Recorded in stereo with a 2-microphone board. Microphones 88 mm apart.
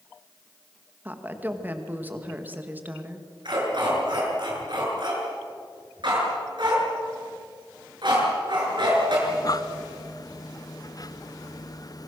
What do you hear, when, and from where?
1.1 s a woman speaking: 20° right (ahead or behind), 2 m
3.5 s a dog barking: 60° right (ahead or behind), 7 m
9.3 s breathing: 45° left (ahead or behind), 0.8 m